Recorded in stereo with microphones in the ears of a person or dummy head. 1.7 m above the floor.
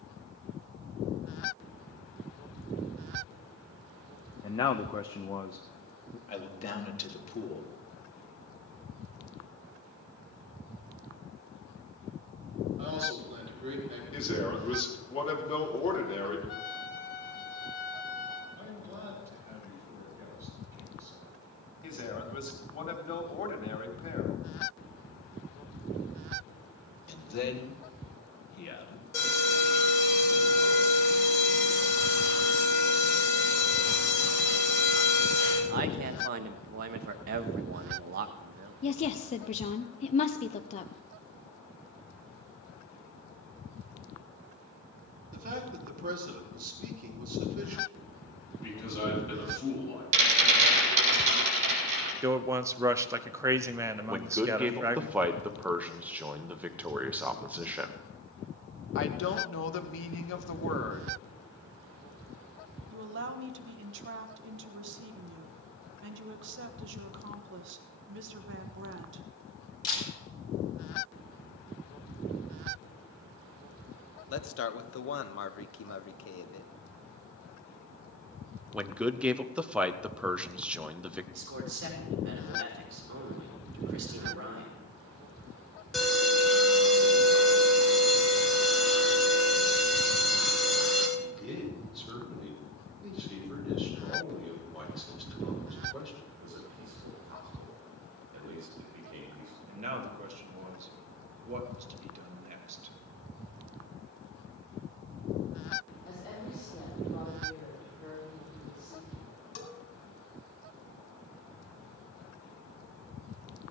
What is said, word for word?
And now the question was... I looked down into the pool. I also plan to great name. His errand was one of no ordinary. I am glad to have you for a guest, King said. His errand was one of no ordinary peril. And then, he added, I can't find employment for everyone in Lockville. Yes, yes, said Brajan. It must be looked up. The fact that the president was speaking was sufficient. Because I've been a fool like that. Joe at once rushed like a crazy man among when the scattered fragments. When Good gave up the fight, the Persians joined the victorious opposition. I don't know the meaning of the word. You allow me to be entrapped into receiving you, and you accept as your accomplice, Mister Van Brandt. Let's start with the one, Mavriki Mavrikeyevich. When Good gave up the fight, the Persians joined the victory. Scored second in medical ethics only to Christina Ryan. He did, certainly. His fever is strongly of Weiss's Thomas. The question was a peaceful hospital. At least it became peaceful. And now the question was, what was to be done next? As every step brought nearer to her whom he was seeking,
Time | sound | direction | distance
4.4 | a man speaking | 25° left (ahead or behind) | 0.6 m
6.3 | a man speaking | 40° left (ahead or behind) | 3 m
12.8 | a man speaking | 35° right (ahead or behind) | 4.5 m
14.1 | a man speaking | 30° left (ahead or behind) | 4 m
16.5 | a trumpet | 30° left (ahead or behind) | 3 m
18.6 | a man speaking | 15° right (ahead or behind) | 7.5 m
21.8 | a man speaking | 40° left (ahead or behind) | 2 m
27.1 | a man speaking | 55° left (ahead or behind) | 2 m
29.1 | an alarm | 15° left (ahead or behind) | 9.5 m
35.7 | a man speaking | 45° right (ahead or behind) | 0.8 m
38.8 | a woman speaking | 35° left (ahead or behind) | 0.7 m
45.3 | a man speaking | 45° right (ahead or behind) | 2.5 m
48.5 | a man speaking | 20° left (ahead or behind) | 8 m
50.1 | a rattle | 40° right (ahead or behind) | 5 m
52.2 | a man speaking | 15° right (ahead or behind) | 0.7 m
54.1 | a man speaking | 5° right (ahead or behind) | 0.6 m
59.0 | a woman speaking | 70° left (ahead or behind) | 1.8 m
62.9 | a woman speaking | 60° right (ahead or behind) | 1.3 m
69.8 | a camera shutter | 25° left (ahead or behind) | 9 m
74.3 | a man speaking | 75° left (ahead or behind) | 1.0 m
78.7 | a man speaking | 5° right (ahead or behind) | 0.7 m
81.3 | a man speaking | 65° right (ahead or behind) | 6 m
85.9 | an alarm | centre (ahead or behind) | 3 m
91.2 | a man speaking | 5° right (ahead or behind) | 6 m
96.3 | a man speaking | 80° right | 3 m
99.7 | a man speaking | 40° right (ahead or behind) | 2.5 m
106.0 | a woman speaking | 25° left (ahead or behind) | 6.5 m
109.5 | a bell | 55° left (ahead or behind) | 4 m